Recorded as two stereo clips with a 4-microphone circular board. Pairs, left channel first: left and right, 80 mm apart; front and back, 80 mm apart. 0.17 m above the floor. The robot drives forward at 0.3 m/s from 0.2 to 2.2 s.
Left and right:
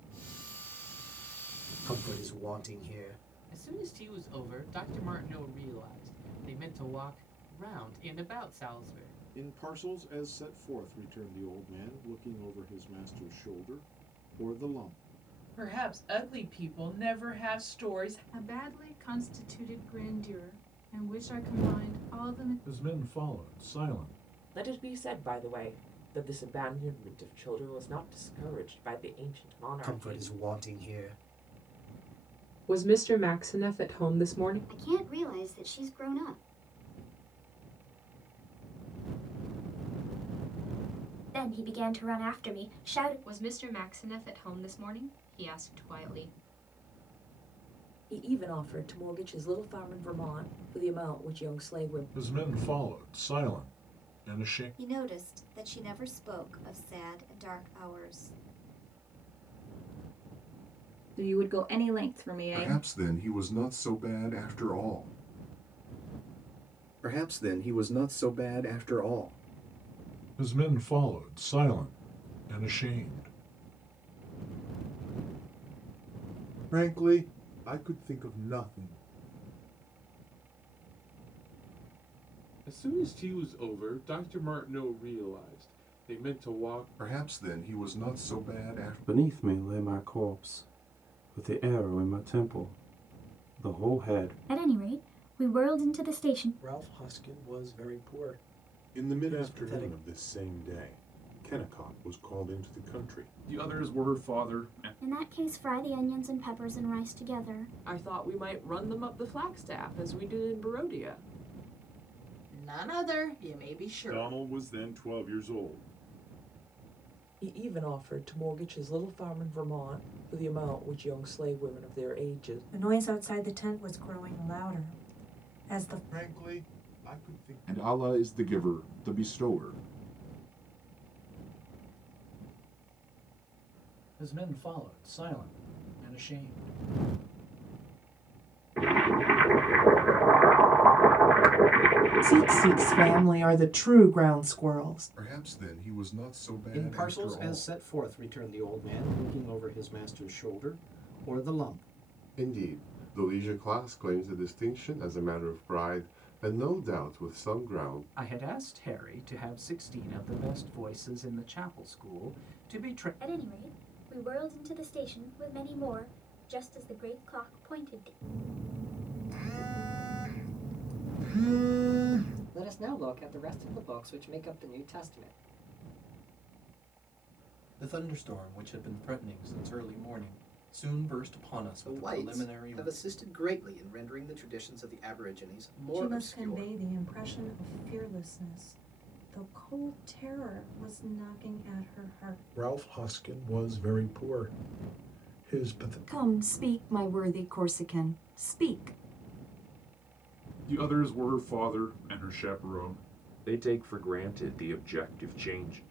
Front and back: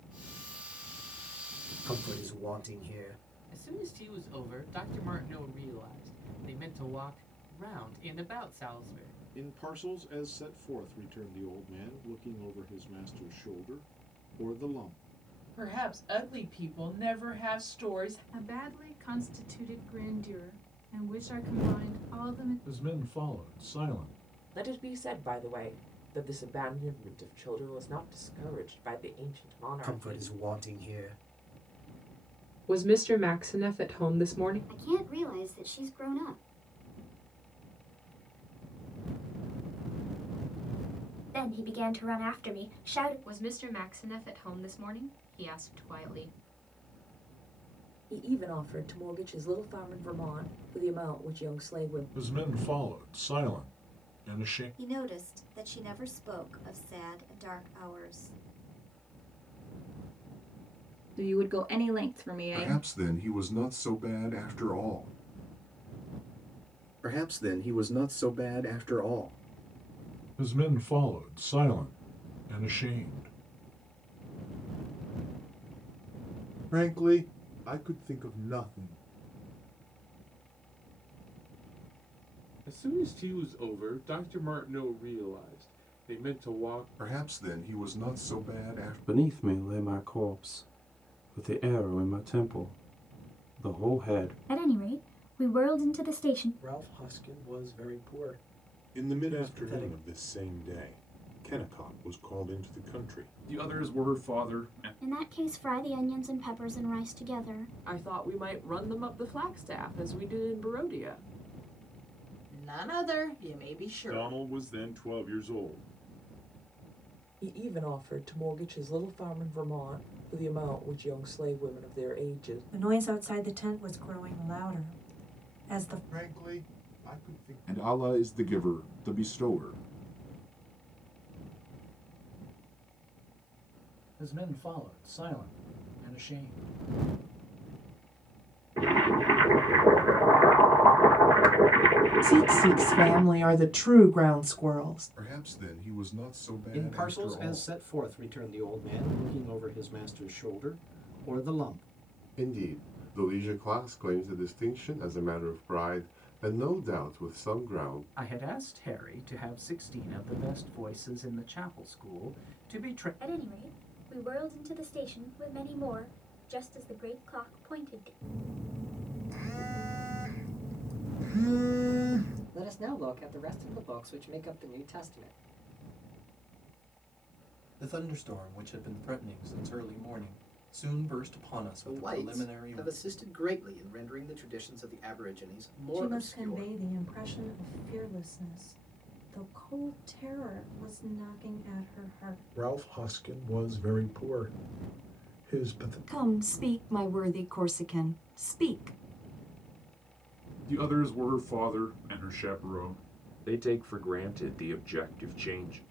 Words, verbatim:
Comfort is wanting here. As soon as tea was over, Doctor Martineau realized they meant to walk round and about Salisbury. In parcels as set forth, returned the old man, looking over his master's shoulder, or the lump. Perhaps ugly people never have stories. A badly constituted grandeur, in which are combined all the... His men followed, silent. Let it be said, by the way, that this abandonment of children was not discouraged by the ancient monarch. Comfort is wanting here. Was Mister Maxineff at home this morning? I can't realize that she's grown up. Then he began to run after me, shouting. Was Mister Maxineff at home this morning? He asked quietly. He even offered to mortgage his little farm in Vermont for the amount which young Slade would... His men followed, silent and ashamed. He noticed that she never spoke of sad and dark hours. So you would go any length for me, eh? Perhaps then he was not so bad after all. Perhaps then he was not so bad after all. His men followed, silent and ashamed. Frankly, I could think of nothing. As soon as tea was over, Doctor Martineau realized they meant to walk. Perhaps then he was not so bad after. Beneath me lay my corpse, with the arrow in my temple, the whole head. At any rate, we whirled into the station. Ralph Huskin was very poor. In the mid-afternoon of this same day, Kennicott was called into the country. The others were her father. In that case, fry the onions and peppers and rice together. I thought we might run them up the Flagstaff as we did in Barodia. None other, you may be sure. Donald was then twelve years old. He even offered to mortgage his little farm in Vermont for the amount which young slave women of their ages. The noise outside the tent was growing louder. As the... Frankly, I could think... And Allah is the giver, the bestower. His men followed, silent and ashamed. Seek-Seek's family are the true ground squirrels. Perhaps then he was not so bad. In parcels as set forth, returned the old man, looking over his master's shoulder, or the lump. Indeed, the leisure class claims the distinction as a matter of pride, and no doubt with some ground. I had asked Harry to have sixteen of the best voices in the chapel school to be trained. At any rate, we whirled into the station with many more, just as the great clock pointed. Let us now look at the rest of the books which make up the New Testament. The thunderstorm, which had been threatening since early morning, soon burst upon us with the, the preliminary... have assisted greatly in rendering the traditions of the Aborigines more obscure. She must convey the impression of fearlessness, though cold terror was knocking at her heart. Ralph Huskin was very poor. His path- Come, speak, my worthy Corsican. Speak. The others were her father and her chaperone. They take for granted the objective change.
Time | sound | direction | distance
1.9 | a man speaking | 155° left | 1.2 m
3.5 | a man speaking | 160° right | 1.3 m
9.3 | a man speaking | 125° right | 1.7 m
15.6 | a woman speaking | 170° right | 2.5 m
18.3 | a woman speaking | 145° left | 1.1 m
22.6 | a man speaking | 130° left | 1.8 m
24.6 | a woman speaking | 145° right | 2 m
29.8 | a man speaking | 165° right | 1.4 m
32.7 | a woman speaking | 115° left | 1.5 m
34.7 | a woman speaking | 145° left | 1.3 m
41.3 | a woman speaking | 170° right | 1.8 m
43.2 | a woman speaking | 155° left | 1.7 m
48.1 | a woman speaking | straight behind | 1.6 m
52.1 | a man speaking | 145° right | 1.6 m
54.8 | a woman speaking | 165° right | 1.3 m
61.2 | a woman speaking | 130° right | 1.8 m
62.5 | a man speaking | 135° left | 1.6 m
67.0 | a man speaking | 135° right | 2 m
70.4 | a man speaking | 170° left | 1.1 m
76.7 | a man speaking | 125° right | 1.6 m
82.7 | a man speaking | 165° left | 1.5 m
87.0 | a man speaking | 155° right | 1.3 m
89.1 | a man speaking | 130° right | 1.4 m
94.5 | a woman speaking | 15° left | 1.0 m
96.6 | a man speaking | straight behind | 1.7 m
99.0 | a man speaking | 150° right | 2.5 m
103.5 | a man speaking | 145° right | 1.6 m
105.0 | a woman speaking | 120° right | 1.1 m
107.9 | a woman speaking | 145° left | 1.0 m
112.5 | a woman speaking | 165° right | 1.7 m
114.1 | a man speaking | 125° right | 1.3 m
117.4 | a woman speaking | 170° right | 2 m
122.7 | a woman speaking | 130° left | 1.2 m
126.1 | a man speaking | 155° right | 2.5 m
127.7 | a man speaking | 55° left | 1.3 m
134.2 | a man speaking | 165° left | 1.5 m
138.8 | boiling | 170° right | 1.7 m
142.2 | a woman speaking | 125° right | 1.6 m
145.2 | a man speaking | 175° left | 2 m
146.7 | a man speaking | 130° left | 1.3 m
152.4 | a man speaking | 145° right | 1.4 m
158.2 | a man speaking | 155° right | 1.1 m
163.2 | a woman speaking | 165° right | 1.9 m
168.2 | a phone buzzing | 155° right | 0.8 m
172.5 | a man speaking | 150° right | 2 m
177.8 | a man speaking | 155° right | 2 m
181.8 | a man speaking | 165° right | 1.9 m
185.9 | a woman speaking | 175° right | 2.5 m
192.6 | a man speaking | 175° right | 2 m
196.1 | a woman speaking | 110° right | 1.0 m
200.7 | a man speaking | 155° left | 1.9 m
203.5 | a man speaking | 135° right | 1.7 m